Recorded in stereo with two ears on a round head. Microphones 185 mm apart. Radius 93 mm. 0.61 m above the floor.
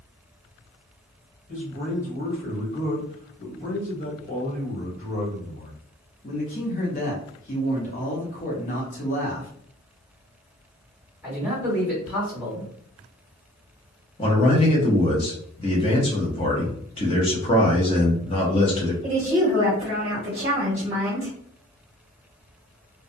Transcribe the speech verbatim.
His brains were fairly good, but brains of that quality were a drug in the market. When the king heard that, he warned all the court not to laugh. I do not believe it possible. On arriving at the woods, the advance of the party, to their surprise and not less to their... It is you who have thrown out the challenge, mind.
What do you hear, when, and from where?
1.5 s a man speaking: 40° left (ahead or behind), 1.5 m
6.2 s a man speaking: 40° left (ahead or behind), 1.0 m
11.2 s a man speaking: 10° right (ahead or behind), 1.5 m
14.2 s a man speaking: 25° left (ahead or behind), 0.8 m
19.0 s a woman speaking: 35° right (ahead or behind), 1.1 m